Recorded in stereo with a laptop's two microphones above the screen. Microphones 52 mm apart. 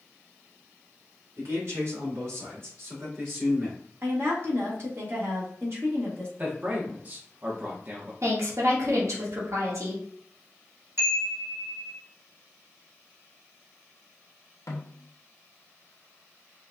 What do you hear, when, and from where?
1.4 s a man speaking: 60° right (ahead or behind), 2.5 m; by 3.8 s 40° right (ahead or behind), 3 m
4.0 s a woman speaking: 50° right (ahead or behind), 1.8 m
6.4 s a man speaking: 30° right (ahead or behind), 1.2 m
8.2 s a woman speaking: 65° right (ahead or behind), 1.4 m
11.0 s a chime: 55° right (ahead or behind), 2 m
14.7 s a snare drum: 70° left (ahead or behind), 1.1 m